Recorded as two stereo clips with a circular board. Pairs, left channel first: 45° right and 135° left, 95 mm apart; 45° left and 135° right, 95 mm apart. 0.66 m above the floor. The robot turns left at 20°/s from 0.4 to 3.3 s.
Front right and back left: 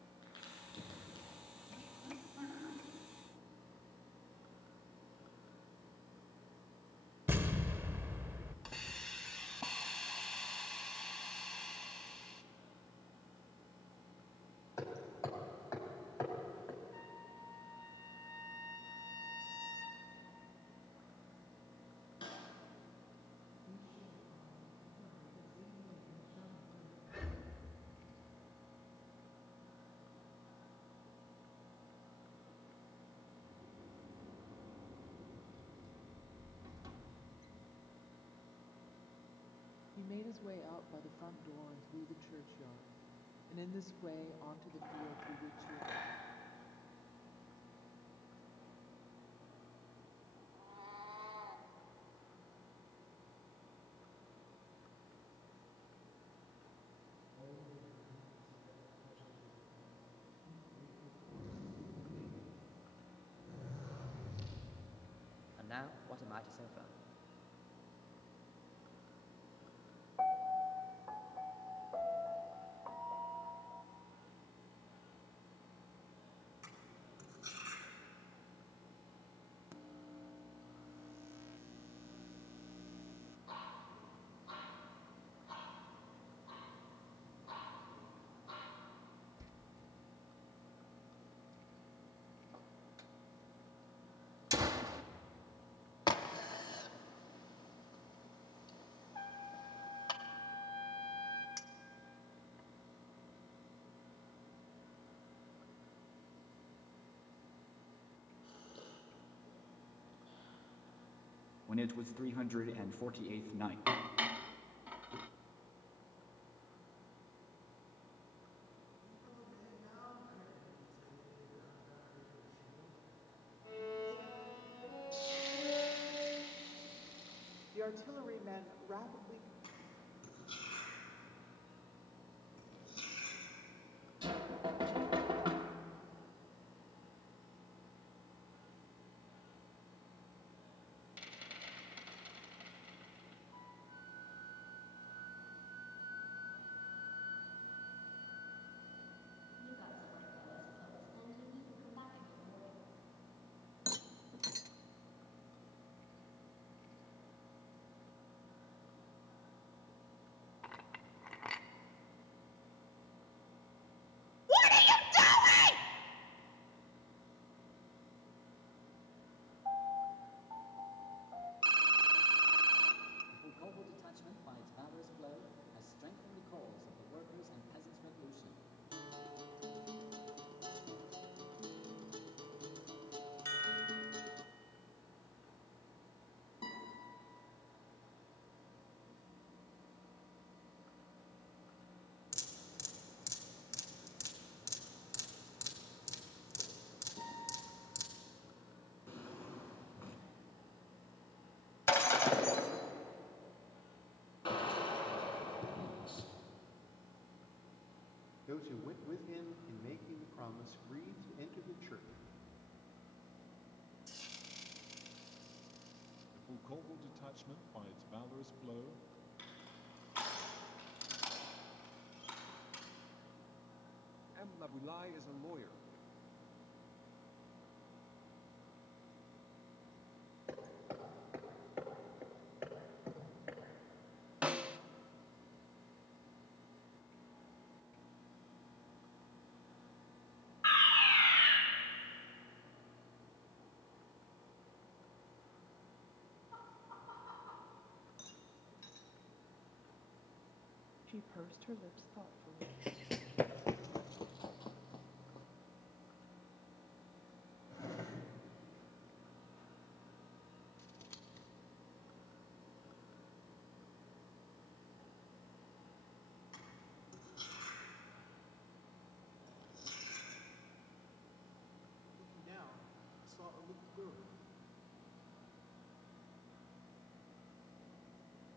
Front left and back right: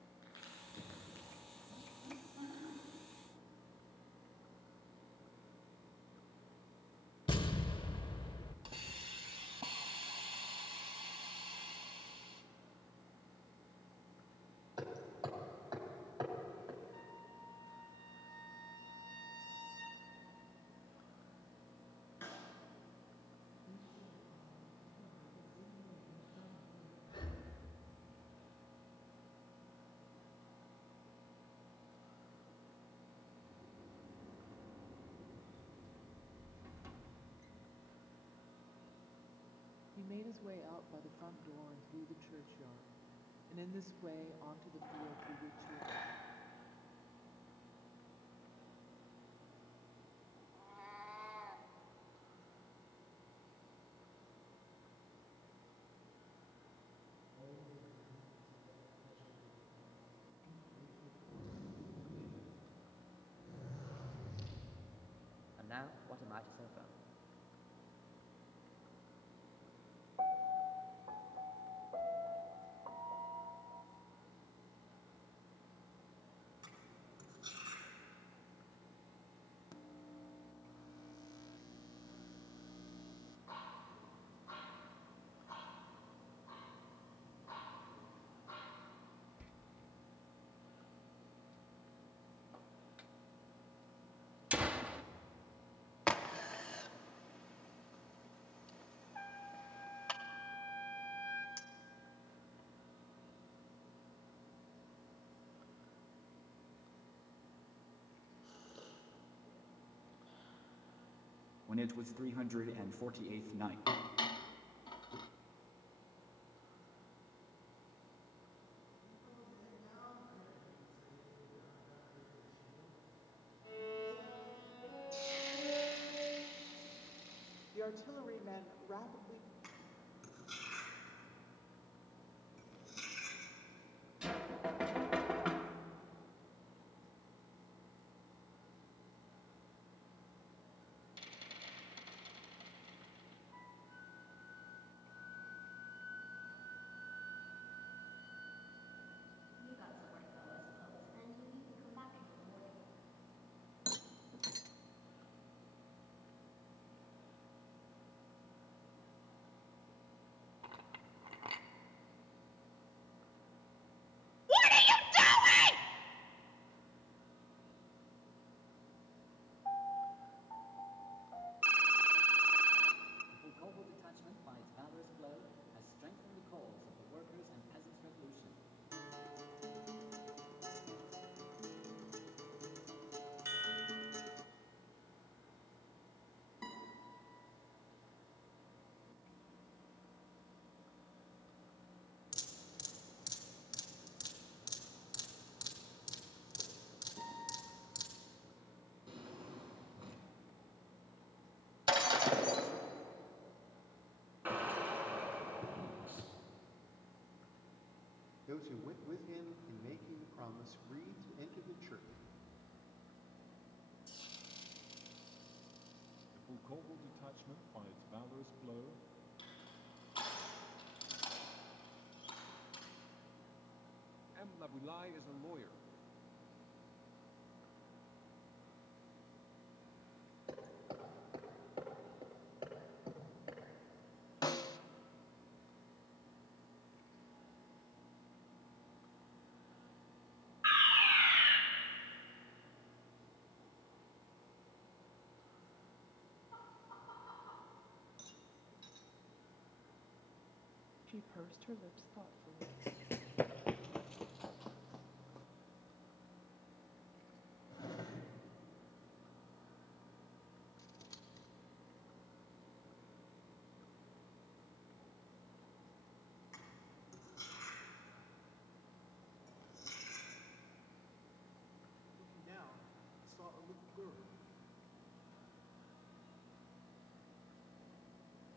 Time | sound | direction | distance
0.2 | a crack | 5° right | 8 m
1.7 | laughter | 140° right | 3.5 m
7.3 | an explosion | 70° left | 0.7 m
8.7 | a hiss | 130° right | 1.3 m
14.8 | hammering | 100° right | 3.5 m
16.9 | a trumpet | 5° left | 6 m
22.2 | a snare drum | 20° right | 3.5 m
23.5 | a woman speaking | 5° left | 6 m
27.1 | breathing | 45° left | 2.5 m
33.4 | a sliding door | 170° left | 1.6 m
40.0 | a woman speaking | 85° right | 0.8 m
44.8 | a clink | straight ahead | 9.5 m
50.5 | a cat meowing | 150° left | 1.4 m
57.3 | a man speaking | 120° right | 5 m
61.3 | a zipper | straight ahead | 8 m
65.6 | a man speaking | 145° right | 0.9 m
70.2 | a piano | 145° right | 0.9 m
76.6 | cutlery clinking | 165° right | 4.5 m
79.7 | a microwave | 75° left | 0.7 m
83.5 | ticking | 15° right | 8.5 m
89.4 | a door slam | 155° left | 0.7 m
96.1 | a crack | 30° right | 0.9 m
99.2 | a trumpet | 25° right | 2.5 m
101.6 | a clink | 45° left | 0.9 m
108.4 | a gasp | 40° right | 6.5 m
111.7 | a man speaking | 100° right | 1.2 m
113.9 | dishes clattering | 65° left | 0.5 m
119.0 | singing | straight ahead | 5.5 m
123.6 | a violin | 5° right | 5.5 m
125.1 | frying | 75° right | 9 m
127.7 | a woman speaking | 85° left | 1.6 m
129.6 | cutlery clinking | 45° right | 4 m
134.2 | knocking | 145° left | 1.1 m
141.2 | a rattle | 150° right | 3 m
143.5 | a flute | 65° right | 4.5 m
149.6 | a woman speaking | 70° right | 6.5 m
153.9 | a rattle | straight behind | 0.6 m
160.6 | a clink | 125° right | 0.8 m
164.5 | a shout | 30° right | 0.9 m
169.7 | a piano | 95° left | 1.5 m
171.6 | typing on a keyboard | 155° left | 0.9 m
173.3 | a man speaking | 75° right | 1.8 m
178.9 | a guitar | 165° left | 0.6 m
183.4 | a chime | 90° right | 1.6 m
186.6 | a guitar | 35° right | 5.5 m
192.3 | dripping | 10° left | 2.5 m
197.2 | a guitar | 60° right | 9.5 m
199.1 | a drawer | 110° right | 3 m
201.9 | breaking glass | 105° right | 2 m
204.4 | a drill | 65° right | 2.5 m
208.5 | a man speaking | 100° right | 1.8 m
212.1 | a door slam | 100° right | 6.5 m
214.1 | frying | 45° left | 2.5 m
216.3 | a man speaking | 135° right | 1.0 m
219.4 | crushing | 20° left | 6.5 m
224.3 | a man speaking | 170° left | 0.7 m
230.5 | hammering | 160° right | 3 m
234.4 | a snare drum | 65° left | 0.6 m
240.6 | a fire alarm | 90° right | 3 m
246.5 | laughter | straight ahead | 3.5 m
248.2 | a rattle | 105° right | 1.9 m
251.1 | a woman speaking | 175° left | 0.8 m
252.6 | running footsteps | 85° left | 0.8 m
257.7 | a drawer | 5° left | 1.9 m
260.8 | scissors | 10° left | 1.3 m
266.5 | cutlery clinking | 15° right | 3.5 m
272.2 | a man speaking | straight behind | 2 m